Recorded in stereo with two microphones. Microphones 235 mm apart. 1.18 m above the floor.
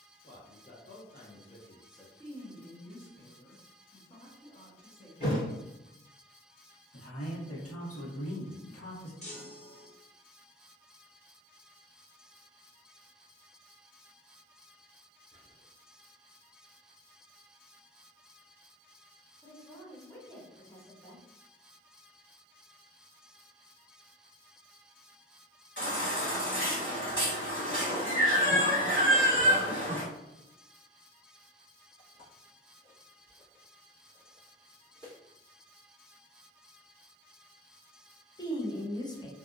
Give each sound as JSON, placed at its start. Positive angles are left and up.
{"t": 0.2, "sound": "a man speaking", "side_deg": 45, "distance_m": 1.4}
{"t": 2.2, "sound": "a woman speaking", "side_deg": 25, "distance_m": 0.8}
{"t": 5.2, "sound": "a thud", "side_deg": 45, "distance_m": 1.8}
{"t": 6.9, "sound": "a man speaking", "side_deg": 80, "distance_m": 1.2}
{"t": 9.2, "sound": "a chime", "side_deg": 30, "distance_m": 0.7}
{"t": 15.3, "sound": "whispering", "side_deg": -25, "distance_m": 1.0}
{"t": 19.4, "sound": "a woman speaking", "side_deg": 15, "distance_m": 1.0}
{"t": 25.8, "sound": "a baby crying", "side_deg": 50, "distance_m": 1.8}
{"t": 32.0, "sound": "footsteps", "side_deg": 55, "distance_m": 1.9}
{"t": 38.4, "sound": "a woman speaking", "side_deg": 20, "distance_m": 0.6}